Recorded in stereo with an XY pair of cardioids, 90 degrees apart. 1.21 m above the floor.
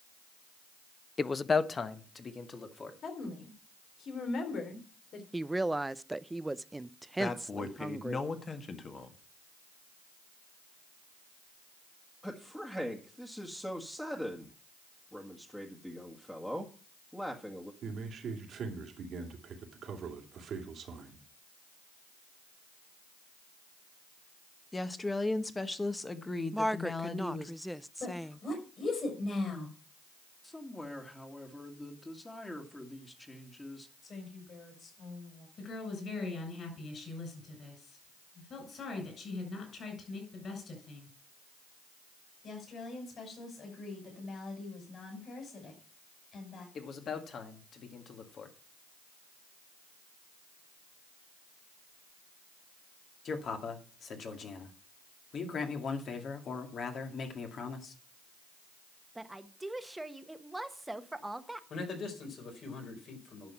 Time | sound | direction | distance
1.2 | a man speaking | 30° left | 0.5 m
3.0 | a woman speaking | 70° left | 3 m
5.3 | a woman speaking | 15° right | 0.5 m
7.2 | a man speaking | 40° left | 1.7 m
12.2 | a man speaking | 10° left | 1.7 m
17.8 | a man speaking | 70° right | 2.5 m
24.7 | a woman speaking | 20° left | 1.2 m
26.5 | a woman speaking | 5° left | 0.5 m
28.0 | a woman speaking | 50° left | 4.5 m
30.4 | a man speaking | 20° left | 2 m
34.0 | a woman speaking | 55° left | 5.5 m
35.6 | a woman speaking | 55° left | 7 m
42.4 | a woman speaking | 55° left | 5.5 m
46.8 | a man speaking | 60° left | 2.5 m
53.2 | a man speaking | 60° left | 2 m
59.1 | a woman speaking | 10° right | 1.2 m
61.7 | a man speaking | 70° left | 4.5 m